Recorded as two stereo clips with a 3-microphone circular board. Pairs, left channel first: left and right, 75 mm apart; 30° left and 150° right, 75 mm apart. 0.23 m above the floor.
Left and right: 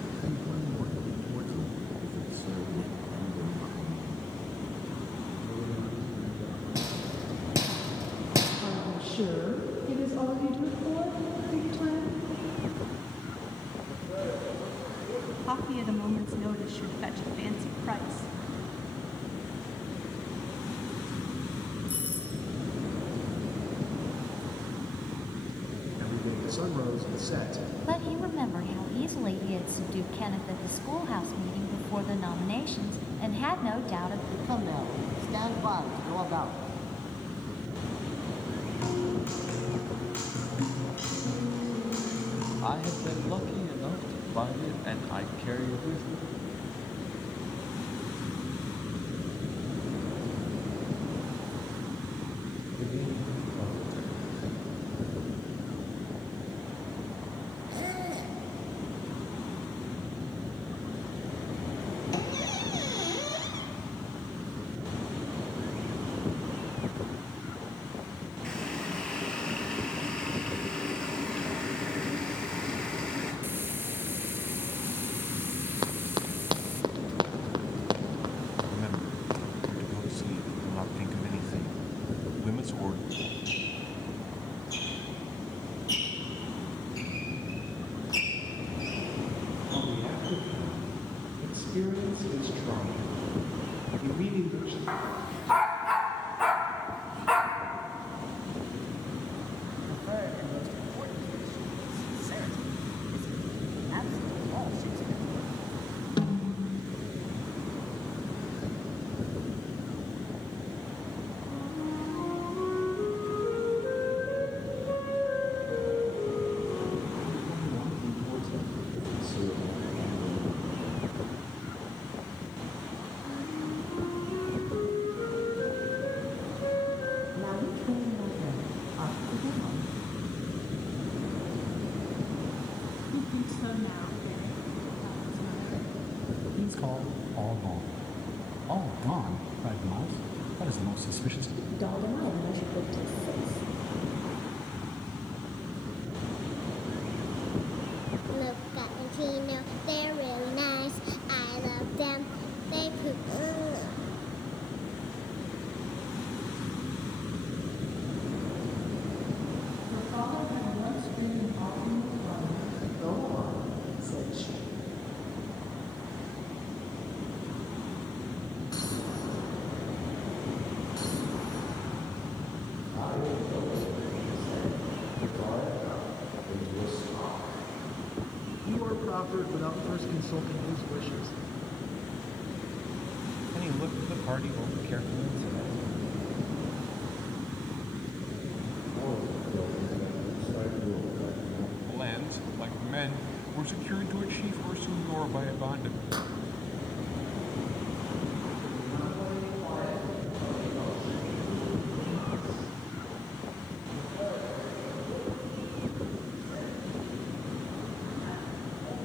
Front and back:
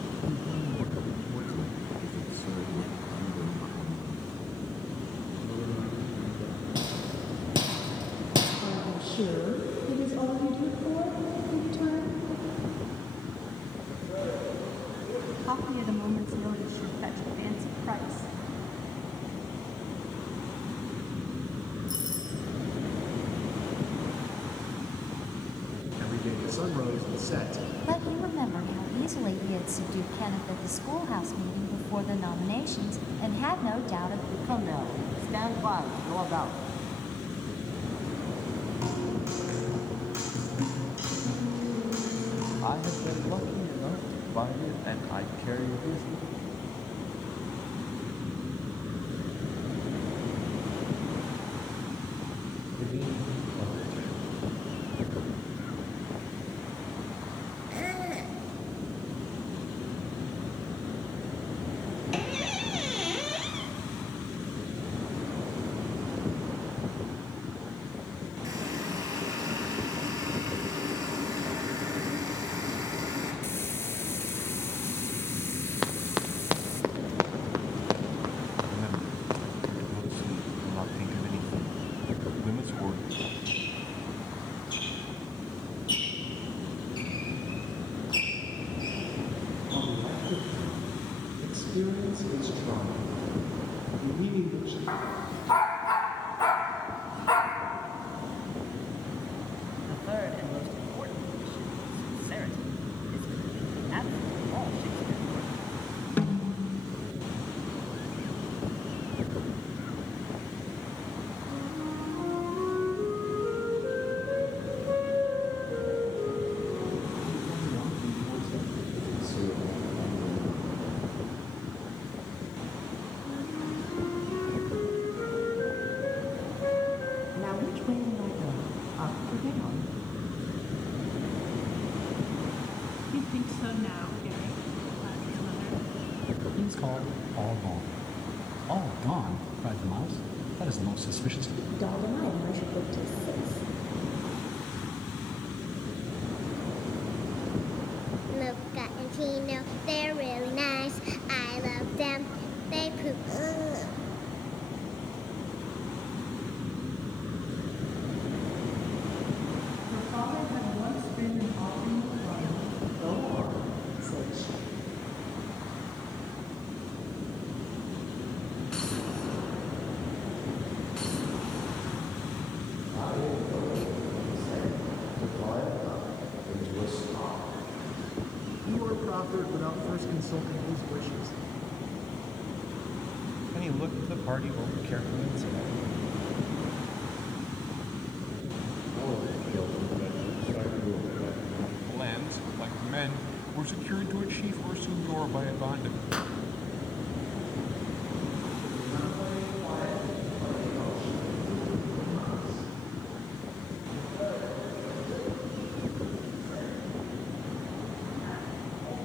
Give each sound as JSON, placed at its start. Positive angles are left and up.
{"t": 0.2, "sound": "a man speaking", "azimuth_deg": -30, "distance_m": 3.0}
{"t": 5.4, "sound": "a man speaking", "azimuth_deg": 105, "distance_m": 5.0}
{"t": 6.8, "sound": "a rattle", "azimuth_deg": -140, "distance_m": 4.5}
{"t": 8.6, "sound": "a woman speaking", "azimuth_deg": 15, "distance_m": 7.0}
{"t": 13.9, "sound": "a man speaking", "azimuth_deg": 45, "distance_m": 4.0}
{"t": 15.5, "sound": "a woman speaking", "azimuth_deg": 180, "distance_m": 1.4}
{"t": 21.9, "sound": "a doorbell", "azimuth_deg": -155, "distance_m": 3.5}
{"t": 26.0, "sound": "a man speaking", "azimuth_deg": -105, "distance_m": 3.0}
{"t": 27.9, "sound": "a woman speaking", "azimuth_deg": 30, "distance_m": 1.6}
{"t": 34.3, "sound": "a man speaking", "azimuth_deg": -95, "distance_m": 1.6}
{"t": 38.8, "sound": "a guitar", "azimuth_deg": 155, "distance_m": 9.0}
{"t": 42.6, "sound": "a man speaking", "azimuth_deg": 20, "distance_m": 1.3}
{"t": 52.8, "sound": "a man speaking", "azimuth_deg": 135, "distance_m": 3.5}
{"t": 57.7, "sound": "a squeak", "azimuth_deg": -75, "distance_m": 1.9}
{"t": 62.1, "sound": "a squeak", "azimuth_deg": 125, "distance_m": 1.3}
{"t": 68.4, "sound": "a running tap", "azimuth_deg": 170, "distance_m": 3.5}
{"t": 73.4, "sound": "frying", "azimuth_deg": -30, "distance_m": 1.3}
{"t": 75.8, "sound": "running footsteps", "azimuth_deg": -60, "distance_m": 1.5}
{"t": 78.7, "sound": "a man speaking", "azimuth_deg": 180, "distance_m": 1.1}
{"t": 83.1, "sound": "a squeak", "azimuth_deg": 50, "distance_m": 7.0}
{"t": 89.7, "sound": "a man speaking", "azimuth_deg": -160, "distance_m": 5.5}
{"t": 94.9, "sound": "a dog barking", "azimuth_deg": 0, "distance_m": 3.5}
{"t": 99.9, "sound": "a man speaking", "azimuth_deg": -85, "distance_m": 1.4}
{"t": 106.2, "sound": "a snare drum", "azimuth_deg": 95, "distance_m": 2.0}
{"t": 111.5, "sound": "a flute", "azimuth_deg": 155, "distance_m": 4.0}
{"t": 117.2, "sound": "a man speaking", "azimuth_deg": 75, "distance_m": 6.0}
{"t": 123.2, "sound": "a flute", "azimuth_deg": 75, "distance_m": 2.0}
{"t": 127.3, "sound": "a woman speaking", "azimuth_deg": -70, "distance_m": 2.5}
{"t": 133.1, "sound": "a woman speaking", "azimuth_deg": 105, "distance_m": 1.8}
{"t": 136.6, "sound": "a man speaking", "azimuth_deg": -100, "distance_m": 1.3}
{"t": 141.6, "sound": "a woman speaking", "azimuth_deg": 65, "distance_m": 4.0}
{"t": 148.3, "sound": "singing", "azimuth_deg": 115, "distance_m": 0.6}
{"t": 153.2, "sound": "a squeak", "azimuth_deg": 70, "distance_m": 1.2}
{"t": 159.9, "sound": "a woman speaking", "azimuth_deg": -95, "distance_m": 4.0}
{"t": 163.0, "sound": "a woman speaking", "azimuth_deg": 170, "distance_m": 8.5}
{"t": 168.7, "sound": "an explosion", "azimuth_deg": 110, "distance_m": 2.5}
{"t": 172.9, "sound": "a man speaking", "azimuth_deg": 115, "distance_m": 8.0}
{"t": 178.7, "sound": "a man speaking", "azimuth_deg": 160, "distance_m": 2.0}
{"t": 183.5, "sound": "a man speaking", "azimuth_deg": -55, "distance_m": 1.3}
{"t": 188.9, "sound": "a man speaking", "azimuth_deg": 105, "distance_m": 6.0}
{"t": 191.9, "sound": "a man speaking", "azimuth_deg": -125, "distance_m": 1.1}
{"t": 196.1, "sound": "an explosion", "azimuth_deg": -75, "distance_m": 0.8}
{"t": 198.6, "sound": "a woman speaking", "azimuth_deg": 140, "distance_m": 10.0}
{"t": 203.9, "sound": "a man speaking", "azimuth_deg": 75, "distance_m": 8.5}